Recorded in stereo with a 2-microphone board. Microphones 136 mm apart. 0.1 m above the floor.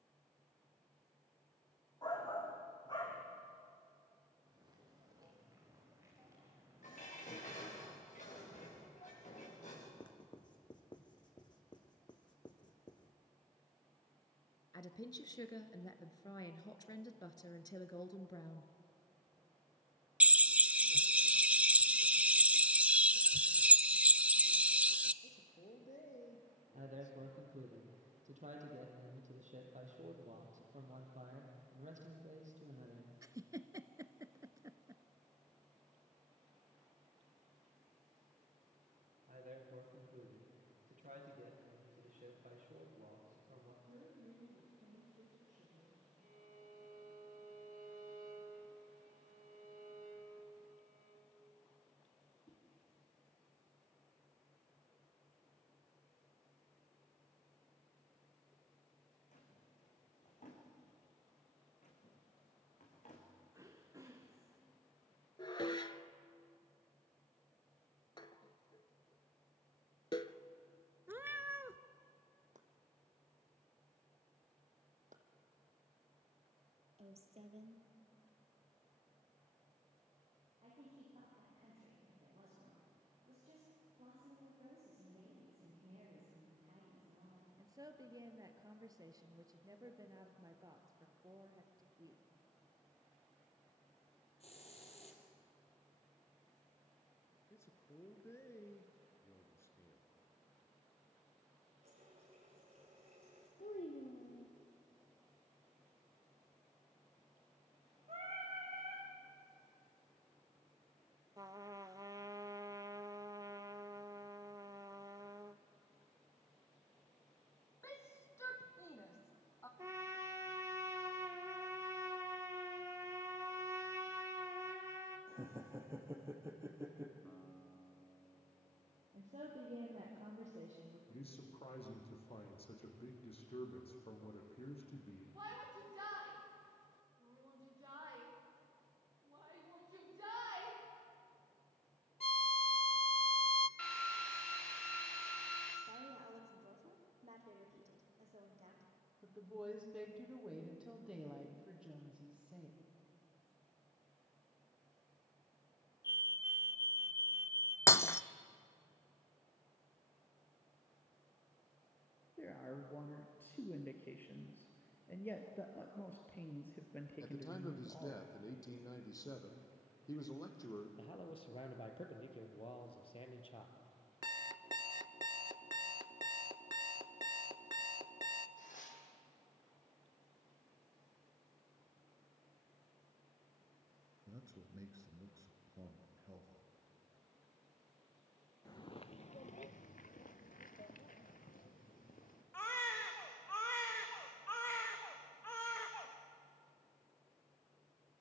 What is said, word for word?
Add a pinch of sugar and let them fry in hot rendered butter until a golden brown. It's a full day. Now therefore concluded, to try to get him to the ship by short walks from one fire and resting place to another. I therefore concluded, to try to get him to the ship by short walks from one fire. oh seven. I think he thought that country, if it was one, was just blossoming with roses and ladies and canaries and tigers and all that. And so began that conversation which had never been out of my thoughts for four hectic weeks. It's a cool day. You understand. Mister Penis. And so began that conversation. It is surprising to find such a big disturbance from what appears to be. Why won't you die? Why won't you die? Why won't you die? Sorry, Alex and Joshua? Madly repeated, as though in doubt. But the boys begged her to wait until daylight for Jonesy's sake. There are one or two indications, and yet the utmost pains have been taken. At the time of his death in eighteen ninety-seven, he was a lecturer. The hollow was surrounded by perpendicular walls of sand and chalk. That's what makes them look so plump and healthy.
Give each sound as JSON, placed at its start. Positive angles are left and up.
{"t": 2.0, "sound": "a shout", "side_deg": 30, "distance_m": 5.5}
{"t": 4.4, "sound": "footsteps", "side_deg": -30, "distance_m": 7.5}
{"t": 6.8, "sound": "dishes clattering", "side_deg": 65, "distance_m": 8.0}
{"t": 10.0, "sound": "writing", "side_deg": 35, "distance_m": 1.7}
{"t": 14.7, "sound": "a woman speaking", "side_deg": 30, "distance_m": 1.5}
{"t": 20.2, "sound": "a drill", "side_deg": -10, "distance_m": 0.5}
{"t": 25.2, "sound": "a man speaking", "side_deg": 70, "distance_m": 3.5}
{"t": 26.7, "sound": "a man speaking", "side_deg": -65, "distance_m": 4.0}
{"t": 33.2, "sound": "a giggle", "side_deg": -25, "distance_m": 0.7}
{"t": 39.3, "sound": "a man speaking", "side_deg": -80, "distance_m": 8.0}
{"t": 43.8, "sound": "a woman speaking", "side_deg": -75, "distance_m": 7.0}
{"t": 46.2, "sound": "a violin", "side_deg": -85, "distance_m": 9.0}
{"t": 52.5, "sound": "a whoosh", "side_deg": 45, "distance_m": 4.5}
{"t": 59.3, "sound": "a drawer", "side_deg": 65, "distance_m": 5.0}
{"t": 63.5, "sound": "throat clearing", "side_deg": -25, "distance_m": 2.5}
{"t": 65.4, "sound": "dishes clattering", "side_deg": 35, "distance_m": 0.9}
{"t": 71.1, "sound": "a cat meowing", "side_deg": -15, "distance_m": 0.8}
{"t": 72.5, "sound": "chopping", "side_deg": -70, "distance_m": 2.0}
{"t": 77.0, "sound": "a woman speaking", "side_deg": -50, "distance_m": 3.0}
{"t": 80.6, "sound": "a woman speaking", "side_deg": -50, "distance_m": 7.5}
{"t": 87.6, "sound": "a woman speaking", "side_deg": -30, "distance_m": 2.5}
{"t": 94.4, "sound": "a hiss", "side_deg": 50, "distance_m": 4.0}
{"t": 97.5, "sound": "a man speaking", "side_deg": 20, "distance_m": 1.7}
{"t": 101.8, "sound": "a running tap", "side_deg": -60, "distance_m": 6.5}
{"t": 103.6, "sound": "a child speaking", "side_deg": 75, "distance_m": 2.5}
{"t": 108.1, "sound": "singing", "side_deg": -50, "distance_m": 7.0}
{"t": 111.4, "sound": "a trumpet", "side_deg": -25, "distance_m": 0.7}
{"t": 117.8, "sound": "a shout", "side_deg": 20, "distance_m": 3.5}
{"t": 119.8, "sound": "a trumpet", "side_deg": -20, "distance_m": 2.5}
{"t": 125.3, "sound": "laughter", "side_deg": -20, "distance_m": 3.0}
{"t": 127.2, "sound": "a guitar", "side_deg": 10, "distance_m": 5.5}
{"t": 129.1, "sound": "a woman speaking", "side_deg": -60, "distance_m": 4.0}
{"t": 131.1, "sound": "a man speaking", "side_deg": 45, "distance_m": 4.5}
{"t": 135.3, "sound": "a shout", "side_deg": -30, "distance_m": 9.0}
{"t": 142.2, "sound": "a violin", "side_deg": 50, "distance_m": 0.5}
{"t": 143.8, "sound": "a drill", "side_deg": 10, "distance_m": 4.5}
{"t": 145.9, "sound": "a woman speaking", "side_deg": -55, "distance_m": 5.0}
{"t": 149.2, "sound": "a woman speaking", "side_deg": -5, "distance_m": 4.0}
{"t": 156.0, "sound": "a fire alarm", "side_deg": 30, "distance_m": 4.5}
{"t": 157.9, "sound": "breaking glass", "side_deg": 20, "distance_m": 0.6}
{"t": 162.4, "sound": "a man speaking", "side_deg": 15, "distance_m": 2.0}
{"t": 167.2, "sound": "a man speaking", "side_deg": 25, "distance_m": 3.0}
{"t": 171.0, "sound": "a man speaking", "side_deg": 45, "distance_m": 2.5}
{"t": 174.2, "sound": "an alarm clock", "side_deg": -35, "distance_m": 0.6}
{"t": 178.6, "sound": "tearing paper", "side_deg": 70, "distance_m": 4.0}
{"t": 184.3, "sound": "a man speaking", "side_deg": -25, "distance_m": 1.8}
{"t": 188.7, "sound": "footsteps", "side_deg": 30, "distance_m": 0.6}
{"t": 192.5, "sound": "a baby crying", "side_deg": 15, "distance_m": 3.5}